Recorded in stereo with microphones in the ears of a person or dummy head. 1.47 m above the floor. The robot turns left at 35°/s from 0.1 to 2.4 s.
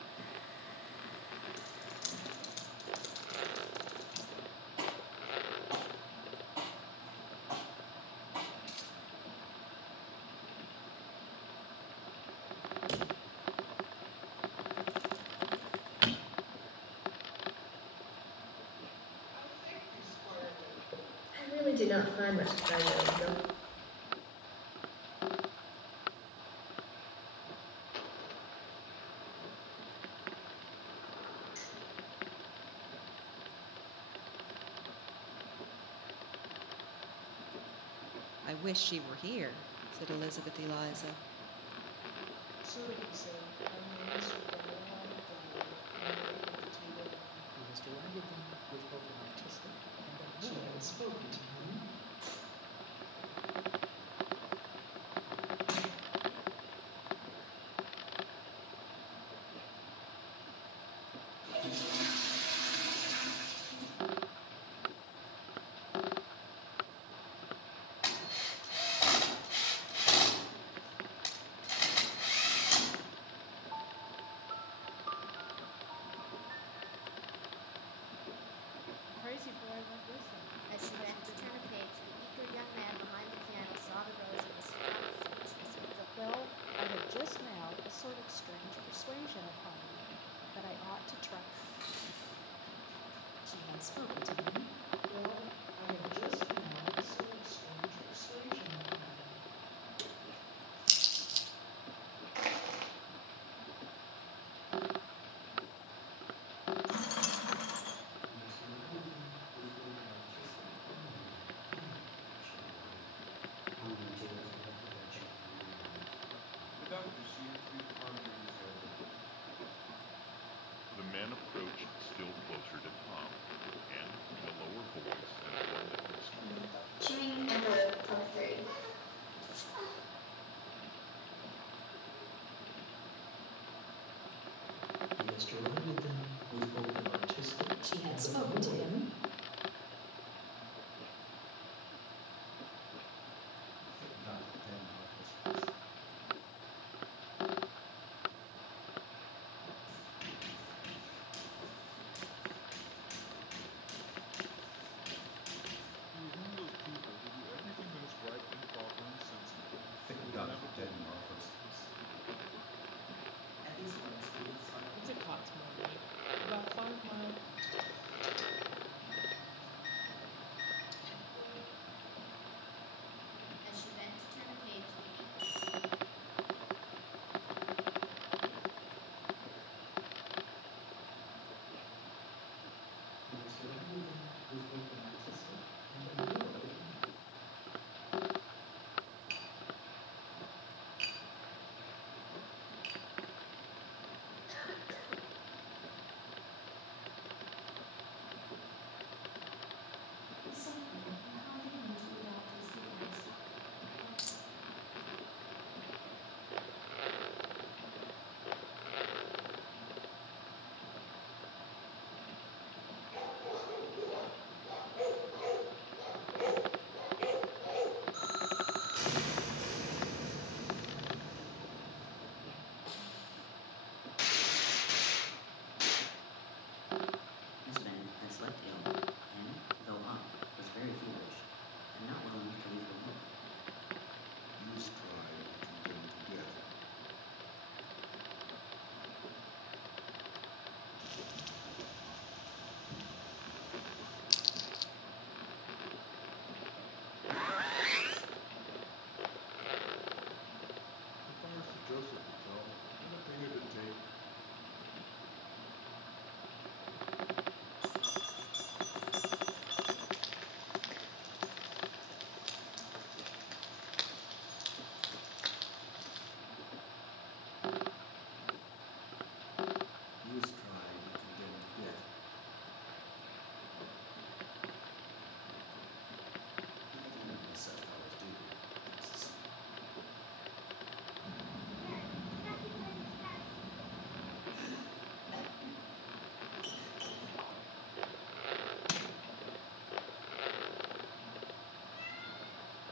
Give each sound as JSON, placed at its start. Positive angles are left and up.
{"t": 1.6, "sound": "typing on a keyboard", "side_deg": 55, "distance_m": 2.0}
{"t": 4.8, "sound": "footsteps", "side_deg": -25, "distance_m": 2.0}
{"t": 8.7, "sound": "a camera shutter", "side_deg": 5, "distance_m": 6.5}
{"t": 12.9, "sound": "a drawer", "side_deg": -20, "distance_m": 0.7}
{"t": 19.3, "sound": "a woman speaking", "side_deg": -25, "distance_m": 6.5}
{"t": 20.9, "sound": "a woman speaking", "side_deg": 5, "distance_m": 7.0}
{"t": 22.3, "sound": "a splash", "side_deg": 20, "distance_m": 1.2}
{"t": 27.9, "sound": "a dropped coin", "side_deg": 50, "distance_m": 1.9}
{"t": 31.6, "sound": "a finger snap", "side_deg": 35, "distance_m": 4.5}
{"t": 38.5, "sound": "a woman speaking", "side_deg": -55, "distance_m": 0.7}
{"t": 42.6, "sound": "a woman speaking", "side_deg": 15, "distance_m": 2.5}
{"t": 47.6, "sound": "a man speaking", "side_deg": -25, "distance_m": 1.4}
{"t": 50.4, "sound": "a woman speaking", "side_deg": -60, "distance_m": 4.0}
{"t": 52.2, "sound": "a gunshot", "side_deg": -25, "distance_m": 1.5}
{"t": 55.7, "sound": "crushing", "side_deg": 25, "distance_m": 4.0}
{"t": 61.4, "sound": "a toilet flushing", "side_deg": -55, "distance_m": 3.0}
{"t": 68.0, "sound": "a drill", "side_deg": 10, "distance_m": 4.5}
{"t": 73.7, "sound": "a piano", "side_deg": -25, "distance_m": 0.7}
{"t": 79.1, "sound": "a woman speaking", "side_deg": 10, "distance_m": 1.0}
{"t": 80.7, "sound": "a woman speaking", "side_deg": -50, "distance_m": 0.9}
{"t": 86.2, "sound": "a woman speaking", "side_deg": 15, "distance_m": 0.8}
{"t": 91.5, "sound": "dishes clattering", "side_deg": 45, "distance_m": 5.0}
{"t": 93.5, "sound": "a woman speaking", "side_deg": 80, "distance_m": 1.9}
{"t": 95.1, "sound": "a woman speaking", "side_deg": -45, "distance_m": 4.0}
{"t": 100.0, "sound": "a crack", "side_deg": -70, "distance_m": 1.7}
{"t": 102.3, "sound": "crushing", "side_deg": -45, "distance_m": 1.6}
{"t": 106.9, "sound": "a rattle", "side_deg": 80, "distance_m": 1.3}
{"t": 108.3, "sound": "a man speaking", "side_deg": 30, "distance_m": 6.5}
{"t": 110.9, "sound": "a man speaking", "side_deg": -10, "distance_m": 4.0}
{"t": 116.8, "sound": "a man speaking", "side_deg": 10, "distance_m": 3.0}
{"t": 120.9, "sound": "a man speaking", "side_deg": 10, "distance_m": 0.6}
{"t": 126.4, "sound": "chewing", "side_deg": 55, "distance_m": 1.6}
{"t": 128.6, "sound": "a gasp", "side_deg": -15, "distance_m": 5.0}
{"t": 135.2, "sound": "a man speaking", "side_deg": -35, "distance_m": 5.5}
{"t": 137.8, "sound": "a woman speaking", "side_deg": -45, "distance_m": 3.0}
{"t": 143.8, "sound": "a man speaking", "side_deg": -5, "distance_m": 7.0}
{"t": 149.9, "sound": "writing", "side_deg": 35, "distance_m": 5.0}
{"t": 156.1, "sound": "a man speaking", "side_deg": -5, "distance_m": 0.9}
{"t": 159.9, "sound": "a man speaking", "side_deg": 10, "distance_m": 2.0}
{"t": 163.6, "sound": "a man speaking", "side_deg": -15, "distance_m": 4.5}
{"t": 164.9, "sound": "a woman speaking", "side_deg": -40, "distance_m": 1.2}
{"t": 167.4, "sound": "a microwave", "side_deg": 60, "distance_m": 2.5}
{"t": 171.3, "sound": "dishes clattering", "side_deg": 5, "distance_m": 7.5}
{"t": 173.6, "sound": "a woman speaking", "side_deg": 35, "distance_m": 3.5}
{"t": 175.4, "sound": "a chime", "side_deg": 5, "distance_m": 5.5}
{"t": 183.3, "sound": "a man speaking", "side_deg": 35, "distance_m": 7.5}
{"t": 189.3, "sound": "tapping", "side_deg": -45, "distance_m": 1.2}
{"t": 194.5, "sound": "a cough", "side_deg": 0, "distance_m": 4.0}
{"t": 200.5, "sound": "a woman speaking", "side_deg": 30, "distance_m": 4.0}
{"t": 204.2, "sound": "a dropped coin", "side_deg": 10, "distance_m": 0.8}
{"t": 213.1, "sound": "a dog barking", "side_deg": 0, "distance_m": 5.0}
{"t": 218.1, "sound": "an explosion", "side_deg": -35, "distance_m": 3.5}
{"t": 222.9, "sound": "a snare drum", "side_deg": 35, "distance_m": 1.3}
{"t": 224.2, "sound": "a gunshot", "side_deg": 55, "distance_m": 0.7}
{"t": 227.7, "sound": "a man speaking", "side_deg": 75, "distance_m": 2.5}
{"t": 234.6, "sound": "a man speaking", "side_deg": 75, "distance_m": 2.0}
{"t": 241.0, "sound": "a thud", "side_deg": 0, "distance_m": 3.5}
{"t": 244.3, "sound": "a crack", "side_deg": 20, "distance_m": 0.5}
{"t": 247.3, "sound": "a zipper", "side_deg": -10, "distance_m": 0.6}
{"t": 251.3, "sound": "a man speaking", "side_deg": 80, "distance_m": 1.1}
{"t": 257.8, "sound": "a bell", "side_deg": 5, "distance_m": 6.0}
{"t": 260.1, "sound": "frying", "side_deg": -10, "distance_m": 1.7}
{"t": 270.2, "sound": "a man speaking", "side_deg": 70, "distance_m": 2.0}
{"t": 276.9, "sound": "a man speaking", "side_deg": -60, "distance_m": 3.5}
{"t": 281.2, "sound": "a child speaking", "side_deg": 0, "distance_m": 0.7}
{"t": 284.5, "sound": "chopping", "side_deg": 30, "distance_m": 8.5}
{"t": 287.4, "sound": "a pop", "side_deg": -5, "distance_m": 4.0}
{"t": 288.9, "sound": "crushing", "side_deg": 80, "distance_m": 1.4}
{"t": 291.9, "sound": "a cat meowing", "side_deg": 30, "distance_m": 2.5}